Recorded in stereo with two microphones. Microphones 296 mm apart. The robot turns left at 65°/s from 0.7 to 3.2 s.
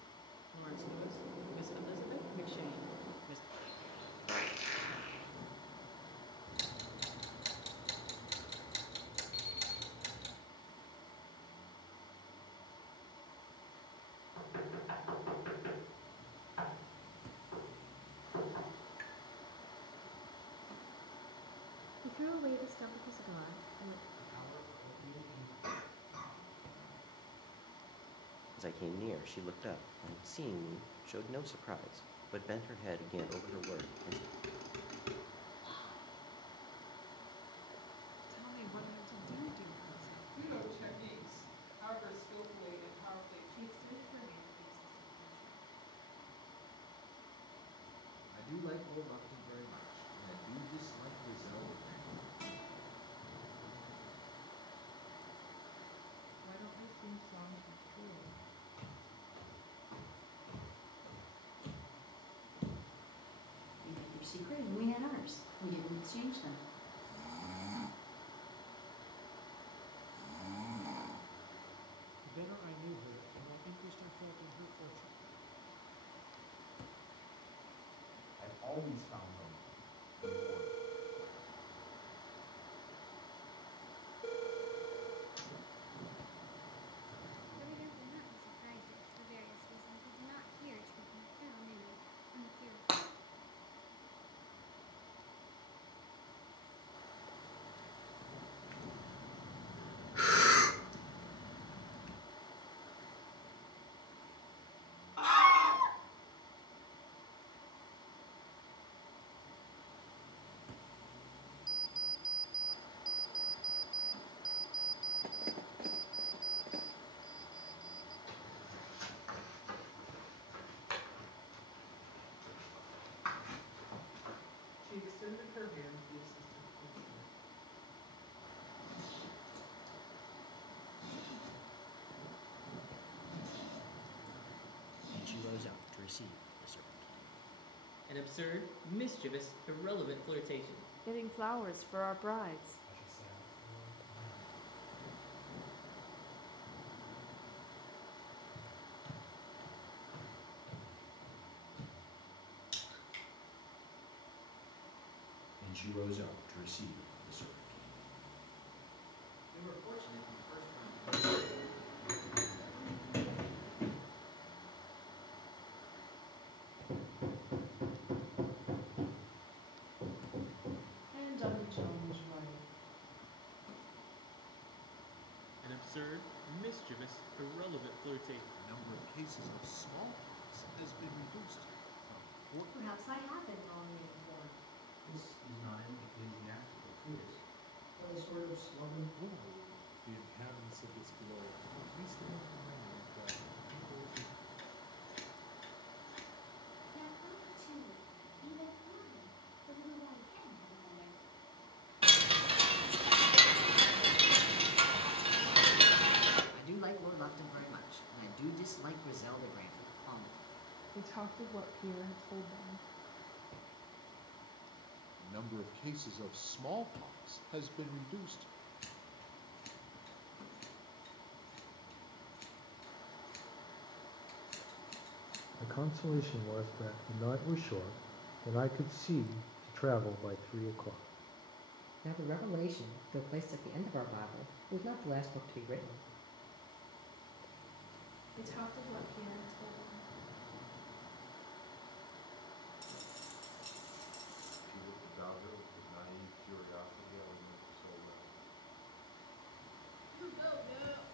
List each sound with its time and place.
0.5 s a woman speaking: 135° left, 1.1 m; by 3.4 s 30° right, 1.1 m
3.5 s a bird: 25° left (ahead or behind), 3 m
6.5 s ticking: 20° right (ahead or behind), 1.8 m
9.3 s an alarm clock: 30° left (ahead or behind), 2.5 m
14.4 s knocking: 60° left (ahead or behind), 3 m
19.0 s tapping: 30° left (ahead or behind), 1.3 m
22.0 s a woman speaking: 65° right (ahead or behind), 0.7 m
24.2 s a man speaking: 85° left, 4.5 m
25.6 s a cough: 70° left (ahead or behind), 5 m
28.6 s a man speaking: centre (ahead or behind), 0.8 m
33.2 s dishes clattering: 65° right (ahead or behind), 1.7 m
35.6 s whispering: 15° left (ahead or behind), 0.6 m
38.3 s a woman speaking: 60° left (ahead or behind), 0.9 m
40.4 s a woman speaking: 70° left (ahead or behind), 4.5 m
43.5 s a woman speaking: 65° right (ahead or behind), 1.6 m
48.3 s a man speaking: 40° left (ahead or behind), 1.5 m
52.4 s a guitar: 80° left, 4.5 m
56.4 s a woman speaking: 40° left (ahead or behind), 1.3 m
58.2 s footsteps: 75° left (ahead or behind), 4.5 m; by 62.8 s 35° left (ahead or behind), 2.5 m
63.8 s a woman speaking: 30° left (ahead or behind), 3.5 m
67.0 s snoring: 10° right (ahead or behind), 0.6 m
72.2 s a man speaking: 80° right, 0.9 m
78.4 s a man speaking: 10° left (ahead or behind), 3 m
80.2 s a phone ringing: 20° left (ahead or behind), 1.9 m
85.4 s a camera shutter: 15° left (ahead or behind), 1.3 m
87.6 s a woman speaking: 30° right (ahead or behind), 1.2 m
92.9 s breaking glass: 20° right (ahead or behind), 2 m
98.7 s breathing: 50° left (ahead or behind), 1.0 m
105.2 s a scream: 70° left (ahead or behind), 1.1 m
111.7 s an alarm clock: 30° right (ahead or behind), 0.6 m
118.3 s footsteps: 40° left (ahead or behind), 2.5 m; by 124.4 s 75° left (ahead or behind), 5.5 m
124.8 s a woman speaking: 5° left (ahead or behind), 2.5 m
128.6 s a zipper: 65° left (ahead or behind), 2.5 m
135.1 s a man speaking: 50° left (ahead or behind), 0.6 m
138.1 s a man speaking: 40° left (ahead or behind), 1.5 m
141.1 s a woman speaking: 5° left (ahead or behind), 0.6 m
142.9 s a man speaking: 30° left (ahead or behind), 5.5 m
148.6 s footsteps: 40° left (ahead or behind), 2 m; by 151.9 s 65° left (ahead or behind), 3.5 m
152.7 s a crack: 45° left (ahead or behind), 4 m
155.6 s a man speaking: 60° left (ahead or behind), 2 m
159.5 s a man speaking: 85° left, 4.5 m
161.1 s a bell: 10° left (ahead or behind), 1.4 m
166.9 s hammering: 25° right (ahead or behind), 1.0 m
171.1 s a woman speaking: 15° right (ahead or behind), 2.5 m
175.6 s a man speaking: 45° right (ahead or behind), 0.9 m
178.6 s a man speaking: 70° left (ahead or behind), 0.8 m
182.7 s a woman speaking: 50° left (ahead or behind), 3 m
185.1 s a man speaking: 30° left (ahead or behind), 5.5 m
189.2 s a man speaking: 30° right (ahead or behind), 0.9 m
193.3 s scissors: 40° left (ahead or behind), 1.8 m
196.9 s a woman speaking: 25° left (ahead or behind), 4 m
202.0 s a chime: 20° right (ahead or behind), 0.8 m
206.5 s a man speaking: 70° left (ahead or behind), 1.3 m
210.9 s a woman speaking: centre (ahead or behind), 1.1 m
215.2 s a man speaking: 15° right (ahead or behind), 0.8 m
218.8 s scissors: 35° left (ahead or behind), 2 m
225.6 s a man speaking: 10° left (ahead or behind), 0.5 m
232.0 s a man speaking: 30° right (ahead or behind), 1.0 m
238.4 s a woman speaking: 35° left (ahead or behind), 3.5 m
242.8 s a dropped coin: 55° left (ahead or behind), 2.5 m
244.7 s a man speaking: 80° left, 1.9 m
250.1 s a child speaking: 65° right (ahead or behind), 1.5 m